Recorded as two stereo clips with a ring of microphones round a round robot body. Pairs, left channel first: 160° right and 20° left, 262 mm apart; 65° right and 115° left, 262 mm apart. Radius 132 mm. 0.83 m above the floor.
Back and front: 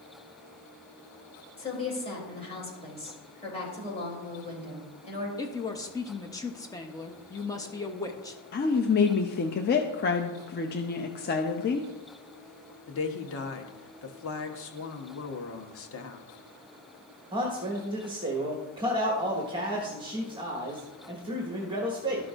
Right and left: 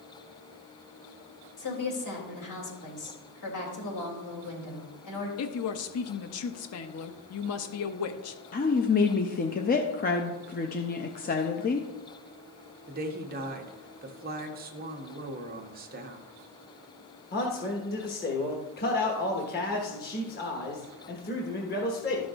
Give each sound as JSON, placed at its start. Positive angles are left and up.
{"t": 1.6, "sound": "a woman speaking", "azimuth_deg": -90, "distance_m": 3.0}
{"t": 5.4, "sound": "a woman speaking", "azimuth_deg": -80, "distance_m": 0.6}
{"t": 8.5, "sound": "a woman speaking", "azimuth_deg": -115, "distance_m": 0.6}
{"t": 12.9, "sound": "a woman speaking", "azimuth_deg": 165, "distance_m": 1.1}
{"t": 17.3, "sound": "a man speaking", "azimuth_deg": -40, "distance_m": 1.2}